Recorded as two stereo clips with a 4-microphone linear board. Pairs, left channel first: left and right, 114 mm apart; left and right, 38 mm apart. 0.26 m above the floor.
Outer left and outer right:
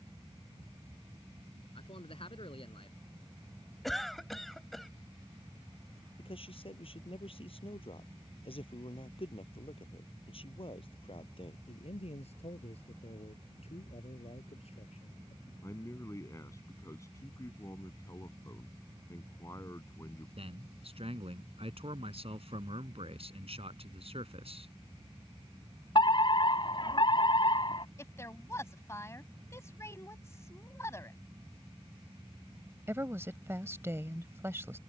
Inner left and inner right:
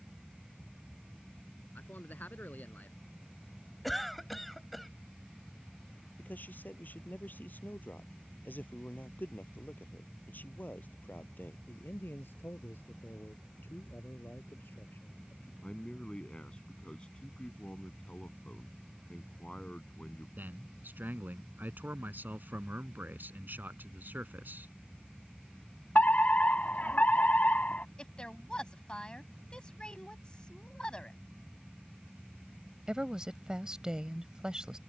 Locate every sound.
1.8 s a man speaking: 55° left (ahead or behind)
3.8 s a cough: centre (ahead or behind)
6.2 s a man speaking: 55° left (ahead or behind)
11.7 s a man speaking: 70° left (ahead or behind)
15.6 s a man speaking: 30° left (ahead or behind)
20.4 s a man speaking: 65° right (ahead or behind)
25.9 s a fire alarm: 50° left (ahead or behind)
28.0 s a woman speaking: 25° left (ahead or behind)
32.9 s a woman speaking: 25° right (ahead or behind)